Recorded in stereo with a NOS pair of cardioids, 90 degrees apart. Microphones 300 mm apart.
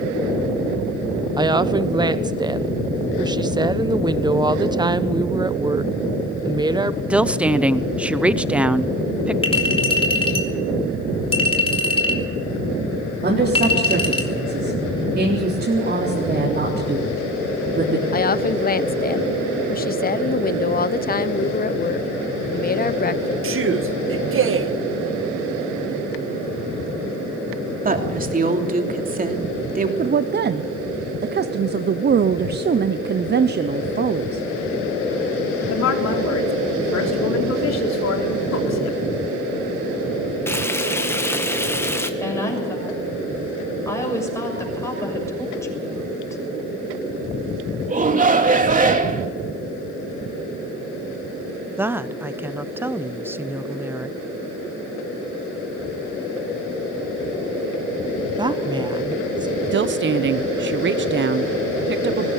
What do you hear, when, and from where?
1.4 s a woman speaking: 15° right, 1.1 m
7.1 s a woman speaking: 5° right, 0.8 m
9.4 s a clink: 20° left, 3 m
13.2 s a woman speaking: 30° right, 4 m
18.1 s a woman speaking: 30° left, 0.8 m
23.4 s a man speaking: 45° right, 1.4 m
27.8 s a woman speaking: 30° right, 3 m
30.0 s a woman speaking: 35° right, 0.7 m
35.7 s a woman speaking: 60° left, 4 m
40.5 s frying: 10° left, 1.8 m
42.2 s a woman speaking: 10° left, 7 m
47.9 s a shout: 25° right, 3 m
51.8 s a woman speaking: 5° right, 0.8 m
58.4 s a woman speaking: 15° right, 0.9 m
59.7 s a woman speaking: 40° right, 0.9 m